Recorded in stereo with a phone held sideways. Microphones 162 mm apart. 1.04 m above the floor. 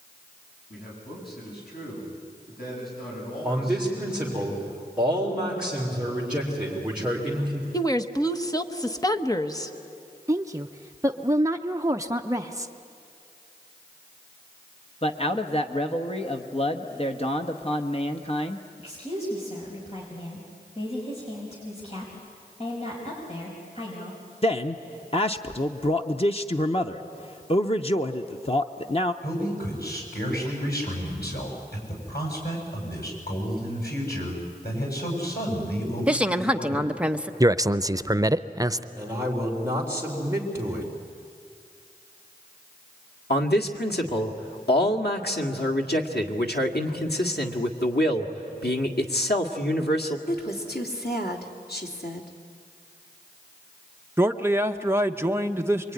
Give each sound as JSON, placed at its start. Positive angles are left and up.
{"t": 0.7, "sound": "a man speaking", "side_deg": 75, "distance_m": 9.5}
{"t": 3.5, "sound": "a man speaking", "side_deg": -5, "distance_m": 3.5}
{"t": 7.7, "sound": "a woman speaking", "side_deg": 25, "distance_m": 1.2}
{"t": 10.3, "sound": "a woman speaking", "side_deg": -20, "distance_m": 0.6}
{"t": 15.0, "sound": "a man speaking", "side_deg": 40, "distance_m": 1.1}
{"t": 18.8, "sound": "a woman speaking", "side_deg": 40, "distance_m": 5.5}
{"t": 24.4, "sound": "a man speaking", "side_deg": 35, "distance_m": 0.7}
{"t": 29.2, "sound": "a man speaking", "side_deg": 80, "distance_m": 7.5}
{"t": 36.1, "sound": "a woman speaking", "side_deg": -5, "distance_m": 0.9}
{"t": 37.4, "sound": "a man speaking", "side_deg": -20, "distance_m": 0.5}
{"t": 39.0, "sound": "a man speaking", "side_deg": -15, "distance_m": 4.0}
{"t": 43.3, "sound": "a man speaking", "side_deg": 85, "distance_m": 1.9}
{"t": 50.3, "sound": "a woman speaking", "side_deg": 75, "distance_m": 3.0}
{"t": 54.2, "sound": "a man speaking", "side_deg": -15, "distance_m": 1.0}